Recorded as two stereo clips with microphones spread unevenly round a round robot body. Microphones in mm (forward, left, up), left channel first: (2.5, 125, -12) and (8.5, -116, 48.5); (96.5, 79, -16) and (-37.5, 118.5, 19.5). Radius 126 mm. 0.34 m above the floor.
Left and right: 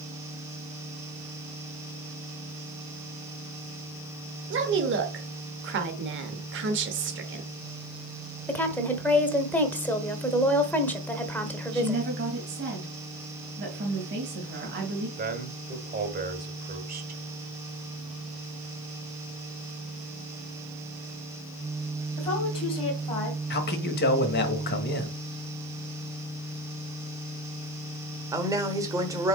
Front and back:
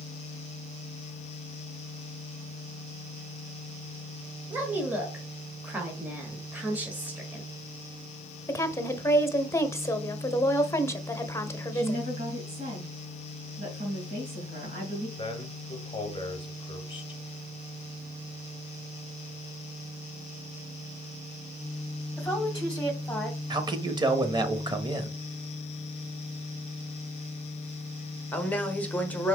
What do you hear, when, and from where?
4.5 s a woman speaking: 100° right, 1.1 m
8.5 s a woman speaking: 25° left, 1.1 m
11.7 s a woman speaking: 140° right, 3 m
15.2 s a man speaking: 30° right, 1.1 m
22.2 s a woman speaking: 55° left, 1.9 m
23.5 s a man speaking: 100° left, 1.3 m
28.3 s a man speaking: straight ahead, 1.2 m